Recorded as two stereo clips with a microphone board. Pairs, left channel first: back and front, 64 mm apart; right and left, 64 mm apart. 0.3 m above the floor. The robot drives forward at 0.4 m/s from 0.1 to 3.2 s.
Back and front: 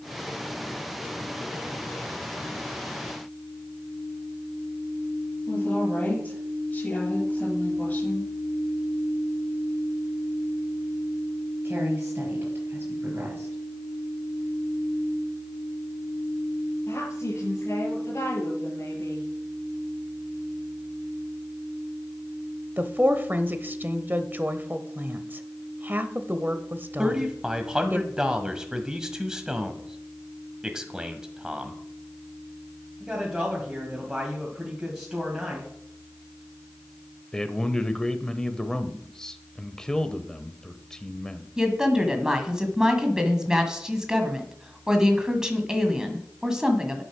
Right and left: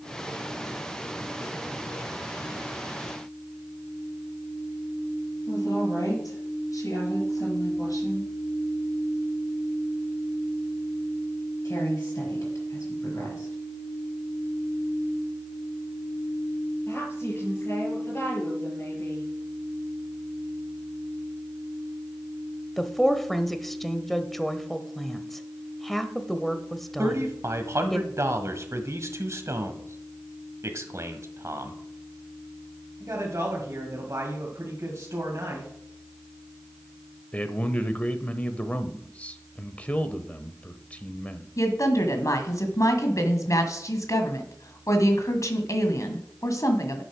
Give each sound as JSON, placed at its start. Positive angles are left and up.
{"t": 5.5, "sound": "a woman speaking", "azimuth_deg": -115, "distance_m": 7.5}
{"t": 11.6, "sound": "a woman speaking", "azimuth_deg": -55, "distance_m": 5.5}
{"t": 16.9, "sound": "a woman speaking", "azimuth_deg": -140, "distance_m": 5.5}
{"t": 22.8, "sound": "a woman speaking", "azimuth_deg": -5, "distance_m": 0.9}
{"t": 27.0, "sound": "a man speaking", "azimuth_deg": 75, "distance_m": 1.4}
{"t": 33.0, "sound": "a man speaking", "azimuth_deg": 70, "distance_m": 2.5}
{"t": 37.3, "sound": "a man speaking", "azimuth_deg": -115, "distance_m": 0.9}
{"t": 41.6, "sound": "a woman speaking", "azimuth_deg": -80, "distance_m": 1.7}